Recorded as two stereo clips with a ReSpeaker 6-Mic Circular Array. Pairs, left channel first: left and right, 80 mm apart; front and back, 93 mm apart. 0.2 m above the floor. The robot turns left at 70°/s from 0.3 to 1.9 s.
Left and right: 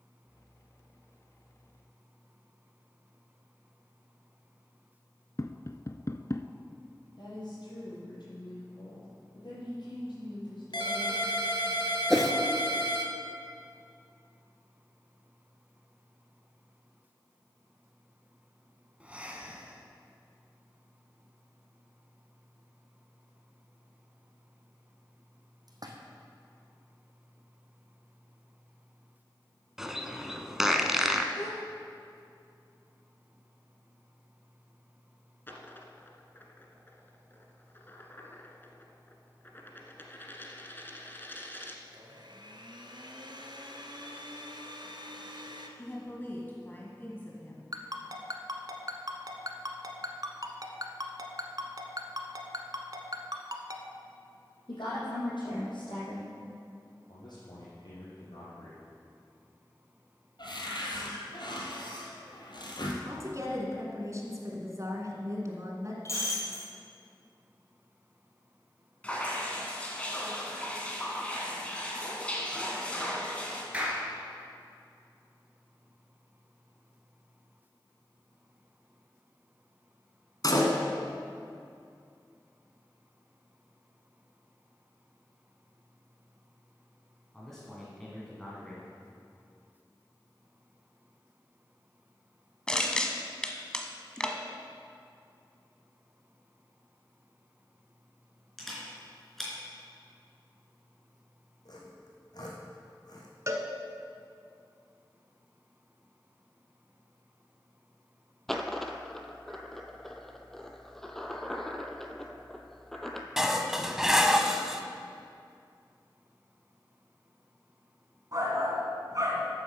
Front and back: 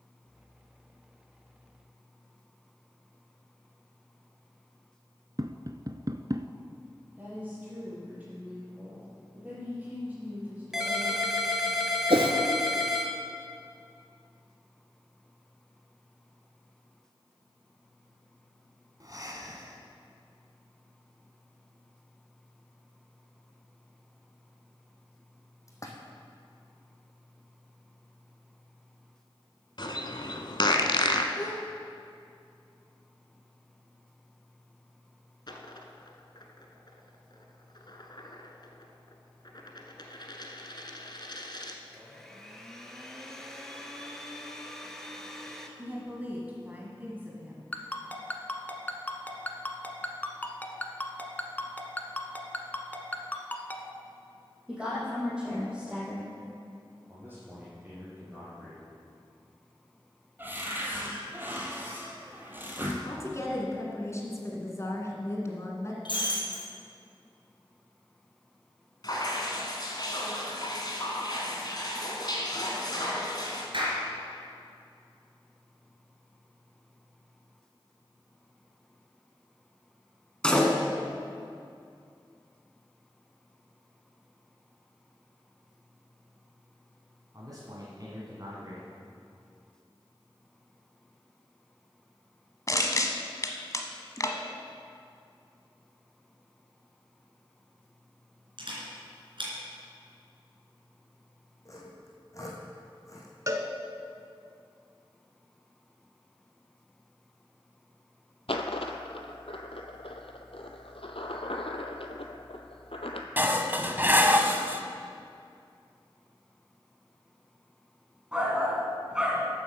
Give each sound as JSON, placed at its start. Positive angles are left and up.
{"t": 5.4, "sound": "tapping", "azimuth_deg": 135, "distance_m": 0.5}
{"t": 7.2, "sound": "a woman speaking", "azimuth_deg": 105, "distance_m": 5.0}
{"t": 10.7, "sound": "a ringtone", "azimuth_deg": 95, "distance_m": 1.6}
{"t": 12.1, "sound": "a whoosh", "azimuth_deg": 175, "distance_m": 1.0}
{"t": 19.0, "sound": "breathing", "azimuth_deg": -155, "distance_m": 1.3}
{"t": 25.7, "sound": "a splash", "azimuth_deg": -55, "distance_m": 1.9}
{"t": 29.8, "sound": "a bird", "azimuth_deg": -5, "distance_m": 0.9}
{"t": 31.4, "sound": "a gasp", "azimuth_deg": 45, "distance_m": 2.0}
{"t": 35.5, "sound": "a dropped coin", "azimuth_deg": 30, "distance_m": 1.3}
{"t": 41.9, "sound": "a blender", "azimuth_deg": -85, "distance_m": 1.2}
{"t": 45.8, "sound": "a woman speaking", "azimuth_deg": 130, "distance_m": 1.5}
{"t": 47.7, "sound": "a ringtone", "azimuth_deg": -65, "distance_m": 1.1}
{"t": 54.7, "sound": "a woman speaking", "azimuth_deg": 95, "distance_m": 5.0}
{"t": 57.1, "sound": "a man speaking", "azimuth_deg": 110, "distance_m": 3.5}
{"t": 60.4, "sound": "a cupboard door", "azimuth_deg": 110, "distance_m": 2.0}
{"t": 63.0, "sound": "a woman speaking", "azimuth_deg": -50, "distance_m": 2.0}
{"t": 66.0, "sound": "breaking glass", "azimuth_deg": 35, "distance_m": 3.0}
{"t": 69.0, "sound": "dripping", "azimuth_deg": 20, "distance_m": 2.5}
{"t": 73.7, "sound": "a clap", "azimuth_deg": -160, "distance_m": 3.0}
{"t": 80.4, "sound": "a door slam", "azimuth_deg": 80, "distance_m": 1.5}
{"t": 87.3, "sound": "a man speaking", "azimuth_deg": 175, "distance_m": 2.0}
{"t": 92.7, "sound": "crushing", "azimuth_deg": 15, "distance_m": 1.1}
{"t": 98.6, "sound": "a camera shutter", "azimuth_deg": 175, "distance_m": 3.0}
{"t": 101.7, "sound": "sawing", "azimuth_deg": 55, "distance_m": 2.5}
{"t": 103.5, "sound": "a cowbell", "azimuth_deg": -130, "distance_m": 1.0}
{"t": 108.5, "sound": "a dropped coin", "azimuth_deg": 5, "distance_m": 1.0}
{"t": 113.4, "sound": "dishes clattering", "azimuth_deg": -165, "distance_m": 0.9}
{"t": 118.3, "sound": "a shout", "azimuth_deg": -105, "distance_m": 2.0}